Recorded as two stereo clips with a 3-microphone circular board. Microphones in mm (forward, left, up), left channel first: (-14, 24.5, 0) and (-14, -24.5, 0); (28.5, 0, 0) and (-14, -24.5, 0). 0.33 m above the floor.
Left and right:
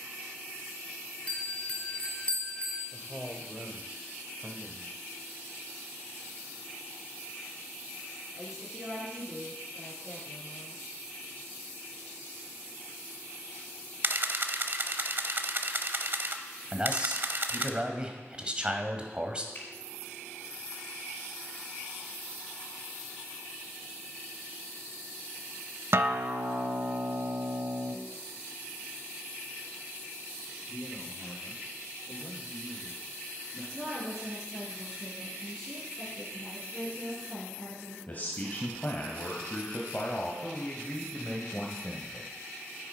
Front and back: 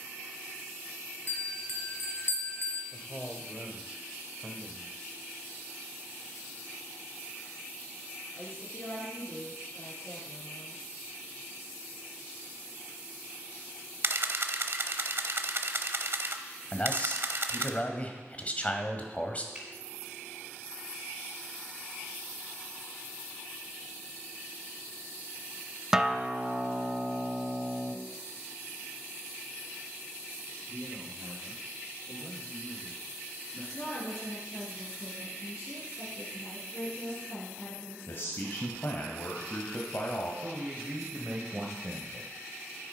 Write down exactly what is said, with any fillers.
The hall road funding. I used to feel like you did back then, you know. And that's Peter Rugg and his child horse. You know, however, the one you needed. The speech and plan were approved by all. So we agreed to make one thing.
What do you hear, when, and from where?
1.3 s a bell: 35° left, 1.2 m
2.9 s a man speaking: 115° right, 1.3 m
8.3 s a woman speaking: 10° right, 5.5 m
14.0 s a camera shutter: 125° right, 0.7 m
16.7 s a man speaking: 25° right, 1.3 m
19.5 s a finger snap: 140° left, 2.5 m
25.9 s a guitar: 75° right, 0.7 m
30.7 s a man speaking: 65° left, 4.5 m
33.7 s a woman speaking: straight ahead, 4 m
38.1 s a man speaking: 45° left, 1.5 m
40.4 s a man speaking: 165° left, 1.4 m